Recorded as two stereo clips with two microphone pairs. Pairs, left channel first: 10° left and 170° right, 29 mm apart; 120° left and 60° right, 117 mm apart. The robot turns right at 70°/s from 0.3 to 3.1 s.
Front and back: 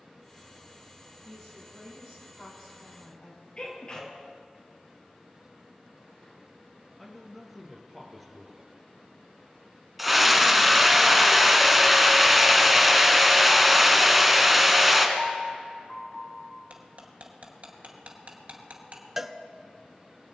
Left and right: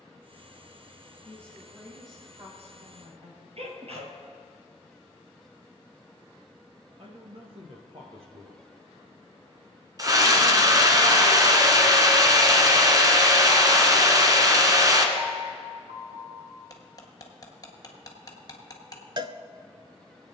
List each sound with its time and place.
1.2 s a woman speaking: 175° right, 4.5 m; by 3.5 s 45° right, 4.5 m
3.6 s a sneeze: 45° right, 3 m
7.0 s a man speaking: 75° right, 2 m
10.0 s a scream: 85° right, 1.8 m
15.2 s a piano: 85° right, 3.5 m
16.7 s cutlery clinking: 170° left, 1.5 m
19.2 s a cowbell: 90° right, 0.5 m